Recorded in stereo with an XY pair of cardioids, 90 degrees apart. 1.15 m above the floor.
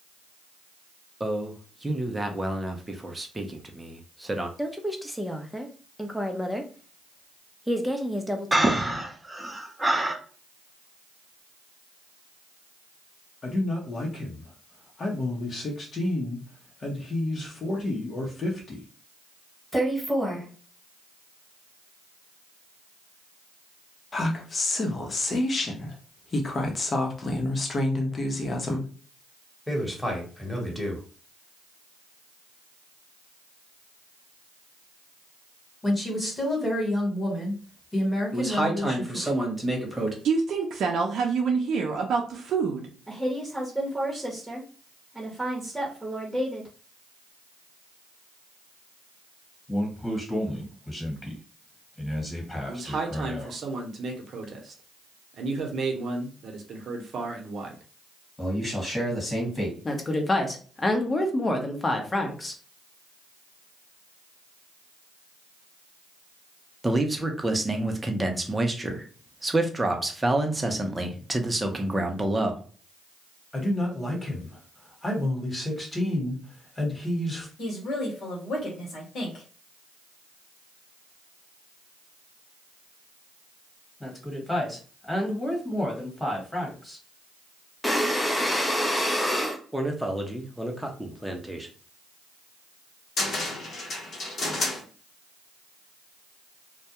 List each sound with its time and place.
1.2 s a man speaking: 10° right, 0.5 m
4.6 s a woman speaking: straight ahead, 0.6 m
8.5 s breathing: 10° right, 0.5 m
13.4 s a man speaking: 45° left, 0.8 m
19.7 s a woman speaking: 15° left, 1.4 m
24.1 s a woman speaking: 40° left, 0.8 m
29.7 s a man speaking: 5° left, 1.2 m
35.8 s a woman speaking: 20° left, 1.3 m
38.3 s a man speaking: 15° right, 1.0 m
40.2 s a woman speaking: 65° right, 0.5 m
43.1 s a woman speaking: 5° right, 1.0 m
49.7 s a man speaking: 15° left, 1.4 m
52.7 s a man speaking: 60° right, 0.8 m
58.4 s a man speaking: 15° left, 1.4 m
59.9 s a woman speaking: 30° left, 0.8 m
66.8 s a man speaking: 15° right, 0.6 m
73.5 s a man speaking: 20° left, 1.3 m
77.6 s a woman speaking: 65° left, 1.1 m
84.0 s a woman speaking: 15° left, 1.4 m
87.8 s breathing: 10° left, 0.6 m
89.7 s a man speaking: straight ahead, 0.7 m
93.2 s a cupboard door: 60° left, 0.9 m